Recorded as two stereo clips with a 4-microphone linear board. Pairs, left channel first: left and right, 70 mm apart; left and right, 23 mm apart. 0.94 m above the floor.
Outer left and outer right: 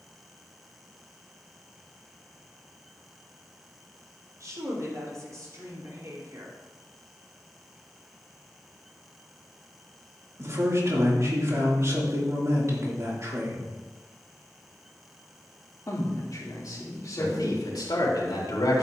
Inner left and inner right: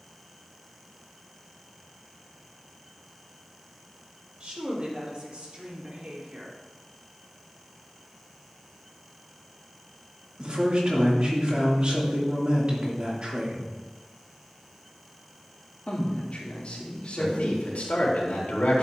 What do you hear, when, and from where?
4.4 s a woman speaking: 50° right (ahead or behind), 4 m; by 6.6 s 60° right (ahead or behind), 2.5 m
10.4 s a man speaking: 45° right (ahead or behind), 2.5 m
15.9 s a man speaking: 60° left (ahead or behind), 2.5 m
17.2 s a man speaking: 80° left, 3 m